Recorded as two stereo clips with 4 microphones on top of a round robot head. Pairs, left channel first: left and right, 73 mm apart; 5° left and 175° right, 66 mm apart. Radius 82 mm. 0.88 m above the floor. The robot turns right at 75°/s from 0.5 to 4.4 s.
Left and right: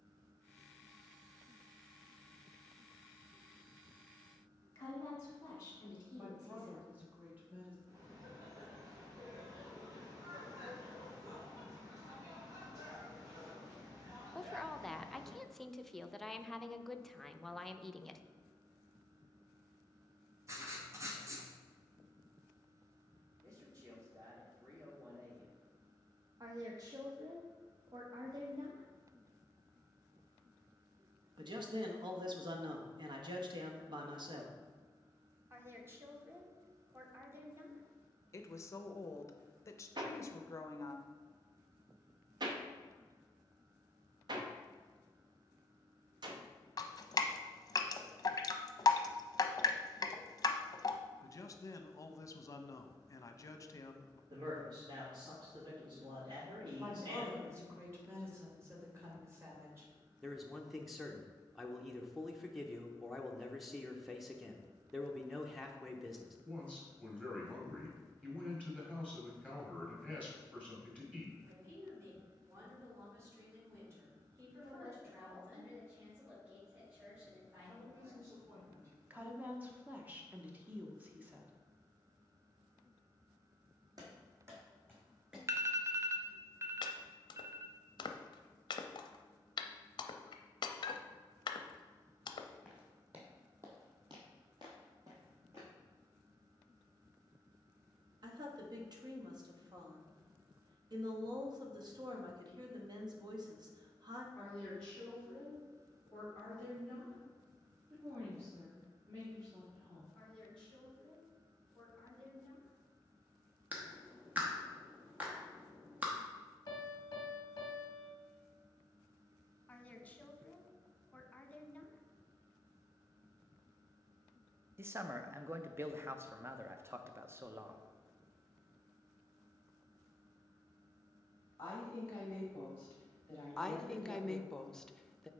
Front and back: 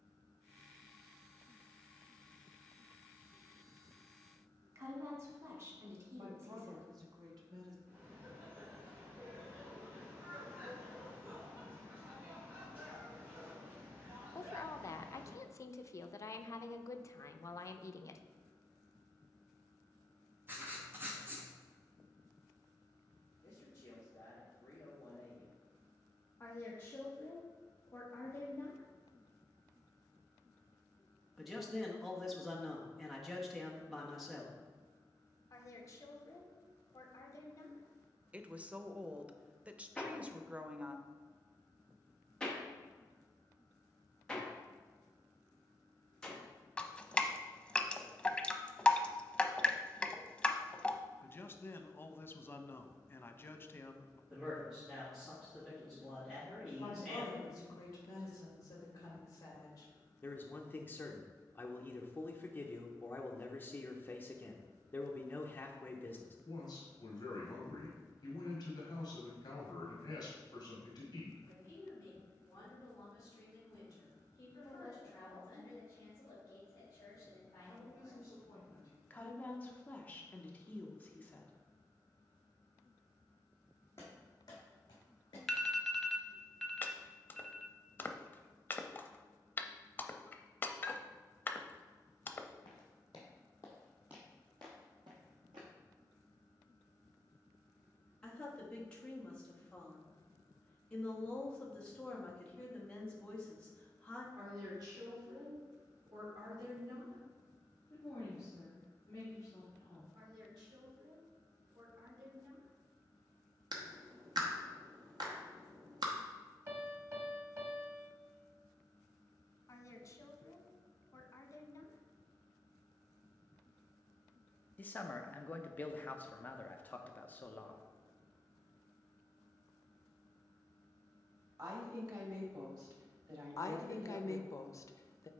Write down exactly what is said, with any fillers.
Caliban's flesh and it heals, My brother he said. is a great medicine. But for all that, I can't seem to feel that I am having a good time while I am eating it. Mister Childs died at three oh one a m Are there children, or are there not? But just then all this was unknown, and I judged him by myself. Are there children, or are there not? It was so old that trees were growing up. But just then all this was unknown, and I judged him. The murderess now sucks the victim's blood at her ease. My brother and... is a great medicine, said the cunning savage. There is one thing certain. I will either fully forgive you, or I will never see your face again. There will be no halfway business. Once, when very hungry, he went into the house of a cowherd and asked for something to eat. When Peter Mink wandered along a street in winter, he preferred to travel under the chancel of Gateshead Church and invite... Caliban's disappointment. Caliban's flesh and it heals, he said. I thought the big tree must have fallen. In the lulls of the storm, I could hear the men's voices. Hot. Are there children, or are there not? Good morning, sir. Make yourself at home. Are there children, or are there not? Are there children, or are there not? This summer, I'm going to build a house for Mother I've talked about so long. I think I may boast that I, I think I may boast that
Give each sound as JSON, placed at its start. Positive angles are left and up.
{"t": 4.8, "sound": "a woman speaking", "azimuth_deg": 150, "distance_m": 2.5}
{"t": 6.2, "sound": "a woman speaking", "azimuth_deg": -160, "distance_m": 1.5}
{"t": 7.9, "sound": "laughter", "azimuth_deg": -120, "distance_m": 1.6}
{"t": 14.3, "sound": "a woman speaking", "azimuth_deg": 5, "distance_m": 0.6}
{"t": 20.5, "sound": "writing", "azimuth_deg": -125, "distance_m": 1.3}
{"t": 23.4, "sound": "a man speaking", "azimuth_deg": -50, "distance_m": 2.5}
{"t": 26.4, "sound": "a woman speaking", "azimuth_deg": -55, "distance_m": 0.8}
{"t": 31.4, "sound": "a man speaking", "azimuth_deg": -85, "distance_m": 0.9}
{"t": 35.5, "sound": "a woman speaking", "azimuth_deg": -35, "distance_m": 1.4}
{"t": 38.3, "sound": "a woman speaking", "azimuth_deg": 120, "distance_m": 0.7}
{"t": 40.0, "sound": "hammering", "azimuth_deg": -75, "distance_m": 0.9}
{"t": 46.8, "sound": "dripping", "azimuth_deg": 75, "distance_m": 0.7}
{"t": 51.2, "sound": "a man speaking", "azimuth_deg": 55, "distance_m": 0.7}
{"t": 54.3, "sound": "a man speaking", "azimuth_deg": -85, "distance_m": 2.0}
{"t": 56.8, "sound": "a woman speaking", "azimuth_deg": -35, "distance_m": 2.5}
{"t": 60.2, "sound": "a man speaking", "azimuth_deg": 0, "distance_m": 0.7}
{"t": 66.5, "sound": "a man speaking", "azimuth_deg": -20, "distance_m": 1.8}
{"t": 71.4, "sound": "a woman speaking", "azimuth_deg": -40, "distance_m": 3.0}
{"t": 74.6, "sound": "a woman speaking", "azimuth_deg": -30, "distance_m": 3.0}
{"t": 77.6, "sound": "a woman speaking", "azimuth_deg": -45, "distance_m": 2.5}
{"t": 79.1, "sound": "a woman speaking", "azimuth_deg": -45, "distance_m": 0.9}
{"t": 84.0, "sound": "running footsteps", "azimuth_deg": -60, "distance_m": 1.8}
{"t": 85.5, "sound": "an alarm", "azimuth_deg": -75, "distance_m": 0.7}
{"t": 86.8, "sound": "chopping", "azimuth_deg": 65, "distance_m": 0.5}
{"t": 92.7, "sound": "footsteps", "azimuth_deg": -15, "distance_m": 1.7}
{"t": 98.2, "sound": "a woman speaking", "azimuth_deg": -70, "distance_m": 1.2}
{"t": 104.3, "sound": "a woman speaking", "azimuth_deg": 170, "distance_m": 1.9}
{"t": 107.9, "sound": "a woman speaking", "azimuth_deg": -50, "distance_m": 2.5}
{"t": 110.2, "sound": "a woman speaking", "azimuth_deg": 170, "distance_m": 2.0}
{"t": 113.7, "sound": "a clap", "azimuth_deg": -160, "distance_m": 1.0}
{"t": 116.7, "sound": "a piano", "azimuth_deg": 135, "distance_m": 1.2}
{"t": 119.7, "sound": "a woman speaking", "azimuth_deg": 25, "distance_m": 1.0}
{"t": 124.8, "sound": "a man speaking", "azimuth_deg": -45, "distance_m": 0.5}
{"t": 131.6, "sound": "a woman speaking", "azimuth_deg": 155, "distance_m": 2.0}
{"t": 133.6, "sound": "a woman speaking", "azimuth_deg": 10, "distance_m": 0.7}